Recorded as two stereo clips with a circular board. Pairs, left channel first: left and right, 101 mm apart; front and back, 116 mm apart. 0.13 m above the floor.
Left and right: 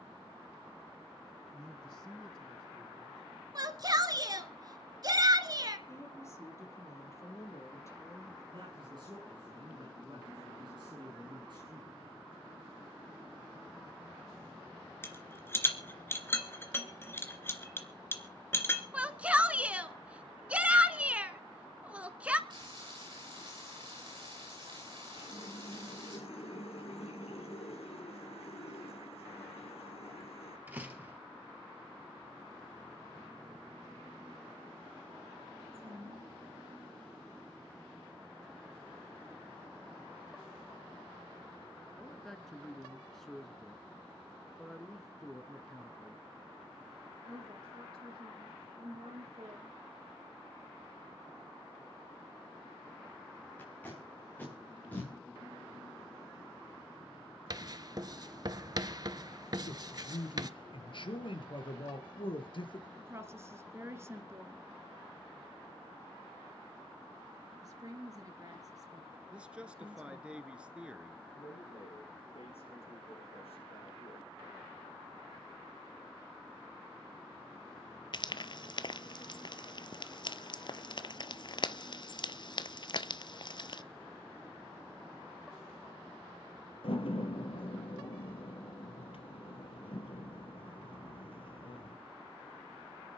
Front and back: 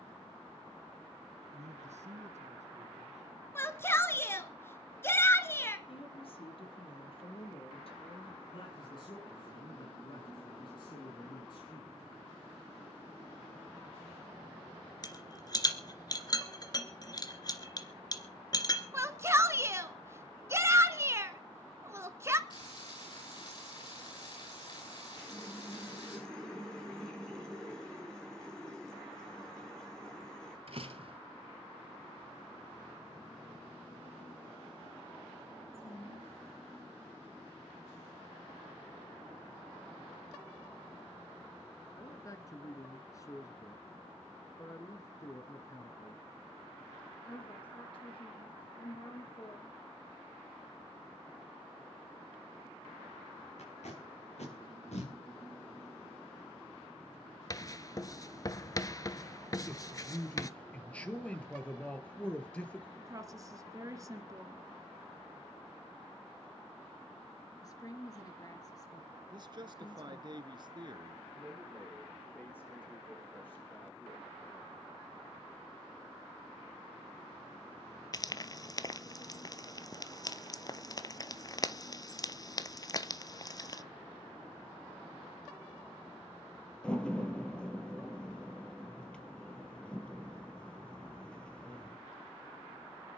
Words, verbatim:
You have to sing it to these people. We'll tell you! Get out here! He had received a command from the Lord to go on. That is the sort of thing that Lucky is to say in the next street. We'll tell you! Get out here! We'll tell... Back to reading Sir's book, but I lived through it mechanically. I will talk to him in one form. It's really enjoined by the law or of difficult. The process is very simple. The springs of the grass is open. This justified Davy's theory. Many layered, base-entry woodcuts about wood.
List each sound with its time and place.
1.5 s a man speaking: 175° right, 4.5 m
3.5 s a shout: 60° right, 1.6 m
5.9 s a woman speaking: 30° left, 4 m
8.5 s a man speaking: 45° right, 9.5 m
15.0 s a rattle: 35° left, 2 m
18.9 s a shout: 150° right, 1.1 m
22.5 s frying: 45° right, 8 m
25.2 s a running tap: 85° left, 6 m
30.7 s a door slam: 160° right, 2 m
35.7 s a woman speaking: 25° right, 5 m
41.9 s a man speaking: 5° left, 1.2 m
47.2 s a woman speaking: 45° right, 5.5 m
53.6 s tape being pulled: 20° left, 8 m
57.5 s writing: 50° right, 0.7 m
59.7 s a man speaking: 75° left, 2.5 m
63.0 s a woman speaking: 140° right, 2 m
67.6 s a woman speaking: 45° right, 2.5 m
69.3 s a man speaking: 165° right, 1.3 m
71.3 s a man speaking: 75° left, 7.5 m
78.1 s frying: 55° left, 0.7 m
86.8 s a door slam: 80° left, 2 m